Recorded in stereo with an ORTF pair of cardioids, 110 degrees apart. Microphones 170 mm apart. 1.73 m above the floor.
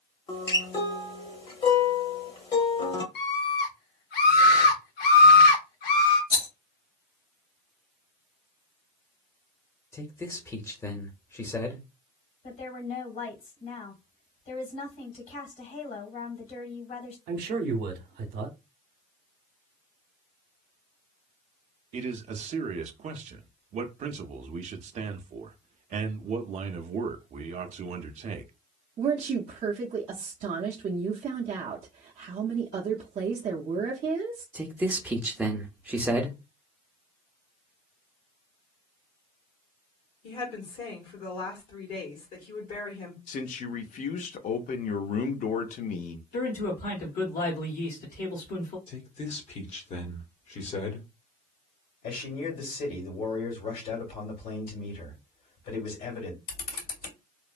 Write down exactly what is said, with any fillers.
Take this peach, then, she said. But there were no lights now. There was nothing to cast a halo round the dirty weather... I'm sure you would, I thought. It is a serious question, what principles we should stand for, and what line of work we ought to undertake. Weren't you perfectly astonished when you found out how many other plays there were of his? Take this peach, then, she said. He had been saying for the last three days that he would bury him. Since you refused to open your room door to me. Stir into a pint of good lively yeast a tablespoonful. Take this peach, then, she said. As she neared the city, the warriors rushed out upon the plain to meet her, but it was evident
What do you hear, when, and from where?
0.3 s a guitar: 30° left, 1.0 m
3.1 s a scream: 70° left, 1.7 m
6.3 s a rattle: 55° left, 0.9 m
9.9 s a man speaking: 15° left, 0.8 m
12.4 s a woman speaking: 60° left, 1.9 m
17.3 s a man speaking: 65° right, 0.9 m
21.9 s a man speaking: 45° right, 0.6 m
29.0 s a woman speaking: 40° right, 0.6 m
34.5 s a man speaking: 10° right, 0.7 m
40.2 s a woman speaking: 65° left, 1.7 m
43.3 s a man speaking: 50° left, 0.6 m
46.3 s a man speaking: 55° left, 1.1 m
48.9 s a man speaking: 40° left, 1.0 m
52.0 s a man speaking: 60° left, 1.9 m
56.5 s a camera shutter: 65° left, 1.9 m